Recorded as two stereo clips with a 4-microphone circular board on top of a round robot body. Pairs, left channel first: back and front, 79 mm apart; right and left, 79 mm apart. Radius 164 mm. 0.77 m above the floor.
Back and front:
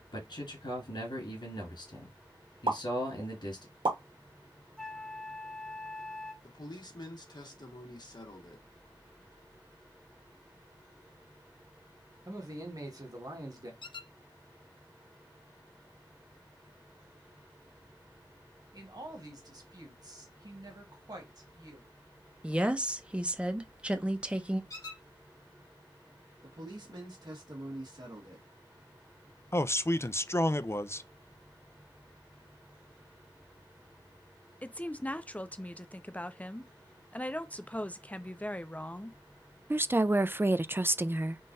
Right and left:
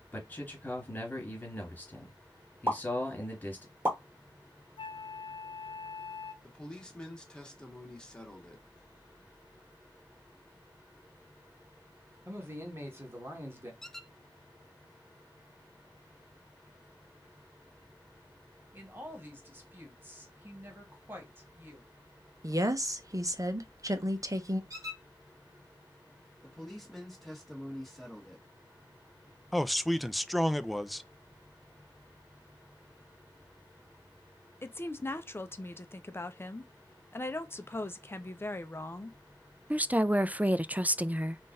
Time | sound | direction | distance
0.1 | a man speaking | 155° right | 2 m
2.7 | a pop | 20° left | 0.9 m
4.8 | a flute | 100° right | 0.9 m
6.4 | a man speaking | 170° right | 1.7 m
12.2 | a man speaking | 35° left | 1.9 m
13.8 | a squeak | 175° right | 0.5 m
18.7 | a woman speaking | 25° left | 2 m
22.4 | a woman speaking | 70° left | 0.9 m
24.7 | a squeak | 135° left | 1.5 m
26.4 | a man speaking | 5° right | 1.5 m
29.5 | a man speaking | straight behind | 0.6 m
34.6 | a woman speaking | 125° right | 0.7 m
39.7 | a woman speaking | 35° left | 0.5 m